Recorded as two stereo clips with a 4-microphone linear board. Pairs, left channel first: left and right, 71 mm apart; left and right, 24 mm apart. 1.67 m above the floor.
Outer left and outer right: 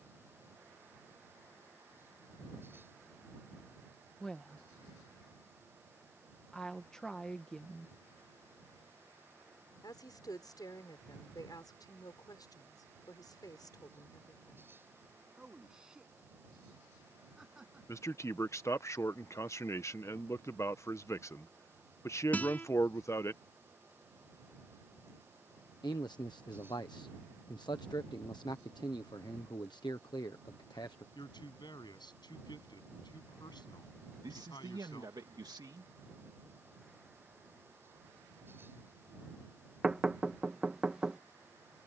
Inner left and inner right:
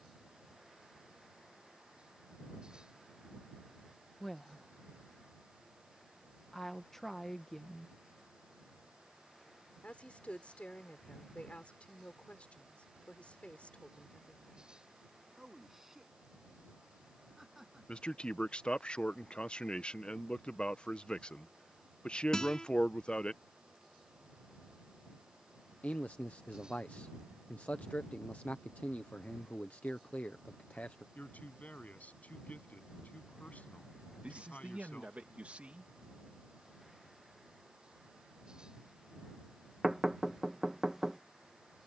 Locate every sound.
4.2 s a woman speaking: 10° left (ahead or behind)
9.8 s a woman speaking: 65° left (ahead or behind)
15.4 s a man speaking: 10° right (ahead or behind)
17.9 s a man speaking: 40° left (ahead or behind)
22.3 s a guitar: 20° left (ahead or behind)
25.8 s a man speaking: 85° left
31.1 s a man speaking: 90° left
34.2 s a man speaking: 70° right (ahead or behind)
39.8 s knocking: 10° right (ahead or behind)